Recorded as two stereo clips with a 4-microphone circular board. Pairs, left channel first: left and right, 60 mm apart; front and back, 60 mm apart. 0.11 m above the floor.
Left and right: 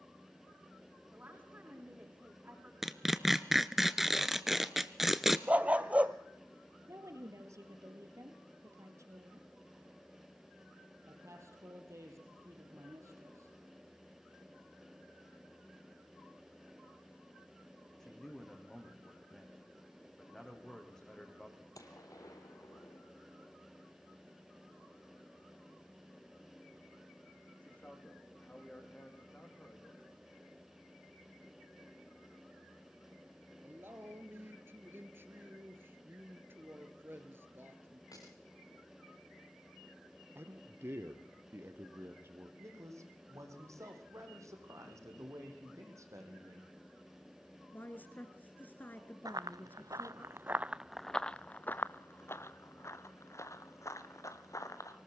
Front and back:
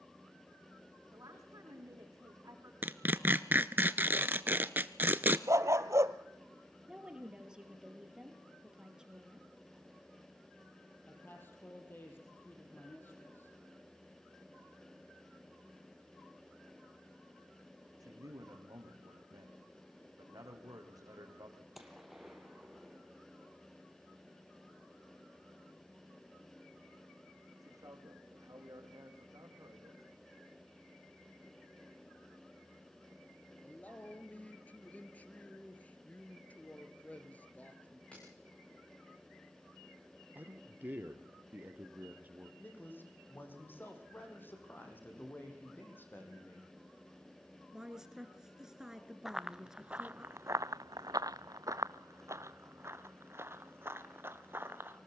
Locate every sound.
1.1 s a woman speaking: 150° right, 7 m
2.8 s tearing paper: 175° right, 0.7 m
5.5 s a dog barking: 155° right, 0.9 m
6.9 s a woman speaking: 105° right, 2.5 m
11.1 s a man speaking: 55° right, 3.5 m
18.0 s a man speaking: 170° left, 4.5 m
21.8 s a gunshot: 95° left, 2 m
27.6 s a man speaking: 160° left, 5 m
33.6 s a man speaking: 55° right, 2.0 m
38.1 s a crack: 70° left, 9.5 m
40.4 s a man speaking: 130° right, 1.8 m
42.6 s a man speaking: 55° right, 5 m
47.7 s a woman speaking: 105° left, 1.6 m
49.2 s running footsteps: 95° right, 0.9 m; by 55.0 s 125° left, 2.5 m